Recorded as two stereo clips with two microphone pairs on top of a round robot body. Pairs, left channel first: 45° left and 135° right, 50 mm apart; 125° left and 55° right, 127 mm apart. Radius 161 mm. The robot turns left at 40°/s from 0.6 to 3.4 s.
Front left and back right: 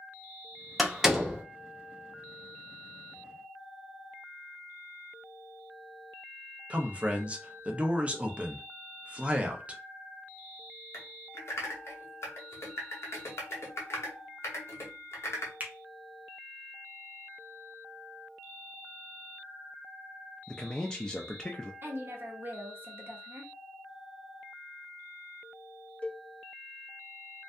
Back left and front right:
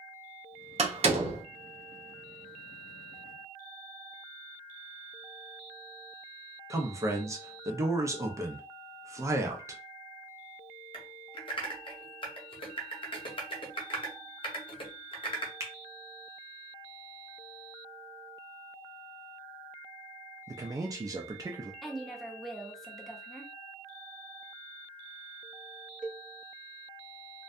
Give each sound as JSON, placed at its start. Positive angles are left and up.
{"t": 0.8, "sound": "a door slam", "azimuth_deg": -45, "distance_m": 1.1}
{"t": 6.7, "sound": "a man speaking", "azimuth_deg": -100, "distance_m": 0.8}
{"t": 10.9, "sound": "typing on a keyboard", "azimuth_deg": 75, "distance_m": 0.7}
{"t": 15.6, "sound": "a finger snap", "azimuth_deg": -110, "distance_m": 0.9}
{"t": 20.5, "sound": "a man speaking", "azimuth_deg": -25, "distance_m": 0.6}
{"t": 21.8, "sound": "a woman speaking", "azimuth_deg": -150, "distance_m": 1.1}
{"t": 26.0, "sound": "a cowbell", "azimuth_deg": 20, "distance_m": 1.0}